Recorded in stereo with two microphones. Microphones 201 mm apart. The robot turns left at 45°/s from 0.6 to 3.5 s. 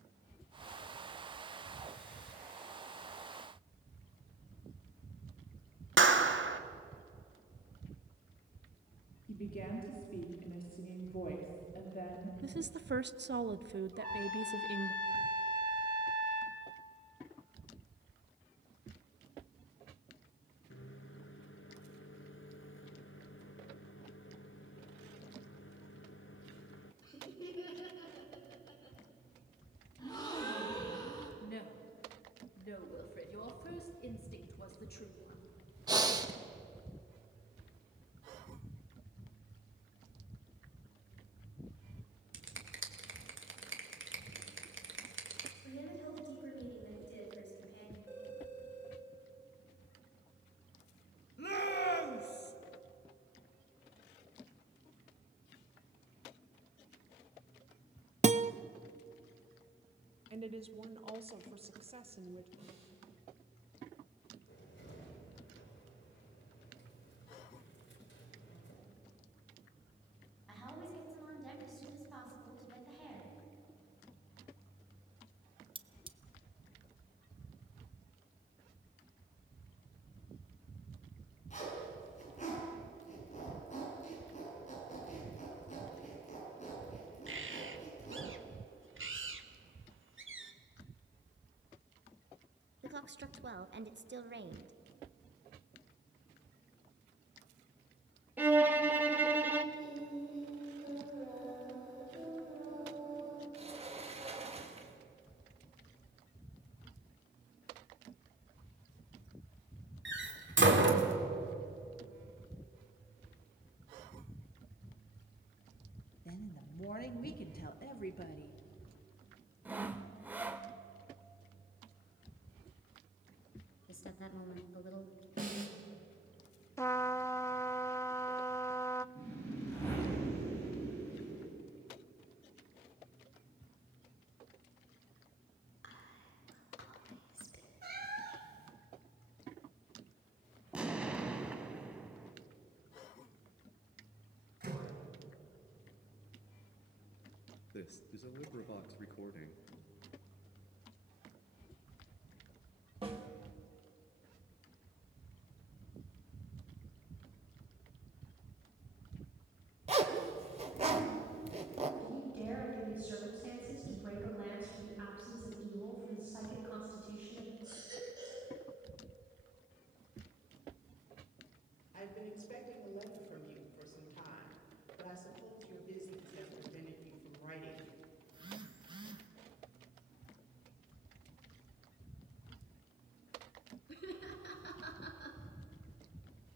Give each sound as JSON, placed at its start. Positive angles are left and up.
{"t": 6.0, "sound": "a clap", "side_deg": -75, "distance_m": 1.2}
{"t": 9.3, "sound": "a woman speaking", "side_deg": 45, "distance_m": 2.5}
{"t": 12.4, "sound": "a woman speaking", "side_deg": -60, "distance_m": 0.8}
{"t": 13.9, "sound": "a trumpet", "side_deg": -50, "distance_m": 5.5}
{"t": 20.7, "sound": "a microwave", "side_deg": 80, "distance_m": 0.7}
{"t": 27.0, "sound": "laughter", "side_deg": 20, "distance_m": 5.5}
{"t": 30.0, "sound": "a gasp", "side_deg": 20, "distance_m": 3.5}
{"t": 31.4, "sound": "a woman speaking", "side_deg": 50, "distance_m": 2.5}
{"t": 35.9, "sound": "breathing", "side_deg": -20, "distance_m": 1.4}
{"t": 42.3, "sound": "a finger snap", "side_deg": -80, "distance_m": 1.9}
{"t": 45.6, "sound": "a woman speaking", "side_deg": 65, "distance_m": 8.0}
{"t": 48.1, "sound": "a phone ringing", "side_deg": -10, "distance_m": 5.0}
{"t": 51.4, "sound": "a shout", "side_deg": 55, "distance_m": 1.8}
{"t": 58.2, "sound": "a guitar", "side_deg": -35, "distance_m": 0.6}
{"t": 60.3, "sound": "a woman speaking", "side_deg": -30, "distance_m": 1.3}
{"t": 62.6, "sound": "a snare drum", "side_deg": -35, "distance_m": 7.0}
{"t": 64.5, "sound": "a cupboard door", "side_deg": 70, "distance_m": 5.0}
{"t": 70.5, "sound": "a woman speaking", "side_deg": 0, "distance_m": 9.5}
{"t": 75.8, "sound": "cutlery clinking", "side_deg": -25, "distance_m": 0.8}
{"t": 81.5, "sound": "a zipper", "side_deg": 35, "distance_m": 8.0}
{"t": 87.3, "sound": "a bird", "side_deg": -85, "distance_m": 1.4}
{"t": 92.8, "sound": "a woman speaking", "side_deg": -65, "distance_m": 1.1}
{"t": 98.4, "sound": "a violin", "side_deg": -10, "distance_m": 1.2}
{"t": 99.7, "sound": "singing", "side_deg": -40, "distance_m": 6.0}
{"t": 103.5, "sound": "a sliding door", "side_deg": -30, "distance_m": 1.9}
{"t": 110.0, "sound": "a door slam", "side_deg": -65, "distance_m": 2.5}
{"t": 116.2, "sound": "a woman speaking", "side_deg": 50, "distance_m": 1.5}
{"t": 119.7, "sound": "sawing", "side_deg": -10, "distance_m": 1.2}
{"t": 123.9, "sound": "a woman speaking", "side_deg": 80, "distance_m": 1.9}
{"t": 125.4, "sound": "a snare drum", "side_deg": -40, "distance_m": 3.0}
{"t": 126.8, "sound": "a trumpet", "side_deg": 15, "distance_m": 0.6}
{"t": 129.2, "sound": "a whoosh", "side_deg": 10, "distance_m": 7.5}
{"t": 135.8, "sound": "whispering", "side_deg": 80, "distance_m": 4.5}
{"t": 137.8, "sound": "a cat meowing", "side_deg": -50, "distance_m": 2.5}
{"t": 140.7, "sound": "an explosion", "side_deg": -5, "distance_m": 1.6}
{"t": 144.6, "sound": "a door slam", "side_deg": -50, "distance_m": 5.5}
{"t": 147.7, "sound": "a man speaking", "side_deg": 55, "distance_m": 1.1}
{"t": 153.0, "sound": "a snare drum", "side_deg": -25, "distance_m": 2.5}
{"t": 159.9, "sound": "a zipper", "side_deg": -30, "distance_m": 2.0}
{"t": 162.0, "sound": "a woman speaking", "side_deg": -10, "distance_m": 7.5}
{"t": 167.6, "sound": "a baby crying", "side_deg": -20, "distance_m": 8.5}
{"t": 171.9, "sound": "a woman speaking", "side_deg": 40, "distance_m": 5.0}
{"t": 178.2, "sound": "a phone buzzing", "side_deg": -25, "distance_m": 1.5}
{"t": 183.9, "sound": "laughter", "side_deg": 60, "distance_m": 3.0}